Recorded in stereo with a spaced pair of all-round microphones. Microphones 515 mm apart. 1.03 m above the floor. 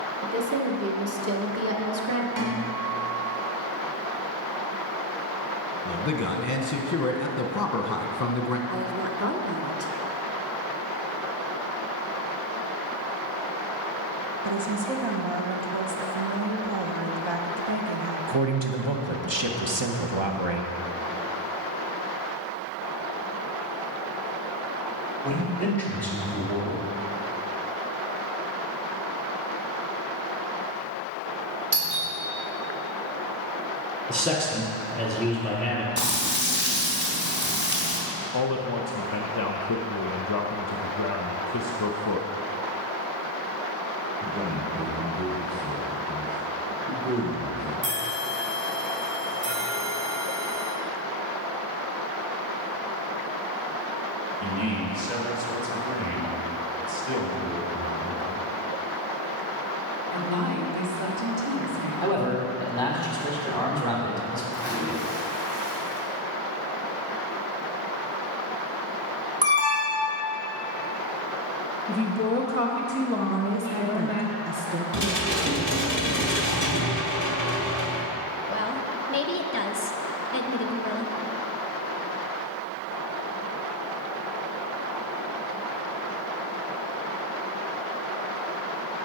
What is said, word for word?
Dessa vi mesti dia inscribe. Load the gun and secure it at the proper height from the ground. I have not thought about it. According to the booklet, the ship was simple to operate. What an entrance into the world. The sextant, as used by Mammoth. All at once he bent down quickly and dropped into the ground, fist for foot. Indeed, several sorts of rain, but still good. Why they slept in tents? However, at last she stretched her arms around the tents for freedom. If you boil coffee too long, it's held back a step. Well, maybe it does, admitted Marilla.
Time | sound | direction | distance
0.2 | a woman speaking | 30° right (ahead or behind) | 1.1 m
2.4 | a guitar | 60° right (ahead or behind) | 3 m
5.8 | a man speaking | 35° left (ahead or behind) | 0.9 m
8.7 | a woman speaking | 30° right (ahead or behind) | 0.9 m
14.4 | a woman speaking | 60° right (ahead or behind) | 1.1 m
18.3 | a man speaking | 60° right (ahead or behind) | 1.1 m
25.2 | a man speaking | 5° left (ahead or behind) | 2.5 m
31.7 | a doorbell | 70° right (ahead or behind) | 2.5 m
34.1 | a man speaking | 15° right (ahead or behind) | 3.5 m
36.0 | frying | 20° right (ahead or behind) | 2.5 m
38.3 | a man speaking | 40° left (ahead or behind) | 0.6 m
44.2 | a man speaking | 20° right (ahead or behind) | 1.3 m
47.8 | a bell | 15° left (ahead or behind) | 4 m
54.4 | a man speaking | 25° right (ahead or behind) | 2 m
60.1 | a woman speaking | 65° right (ahead or behind) | 1.9 m
62.0 | a man speaking | 10° left (ahead or behind) | 2.5 m
64.5 | a splash | 20° right (ahead or behind) | 3 m
69.4 | an alarm | 15° right (ahead or behind) | 1.7 m
71.9 | a woman speaking | 20° left (ahead or behind) | 0.8 m
73.3 | a woman speaking | 25° right (ahead or behind) | 0.8 m
74.9 | dishes clattering | 35° right (ahead or behind) | 1.6 m
78.5 | a woman speaking | 25° left (ahead or behind) | 0.8 m